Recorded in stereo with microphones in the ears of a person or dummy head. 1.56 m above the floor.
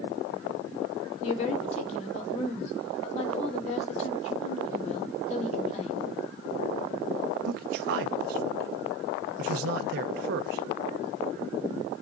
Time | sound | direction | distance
1.2 | a woman speaking | 35° left (ahead or behind) | 3.5 m
7.5 | a man speaking | 55° right (ahead or behind) | 0.9 m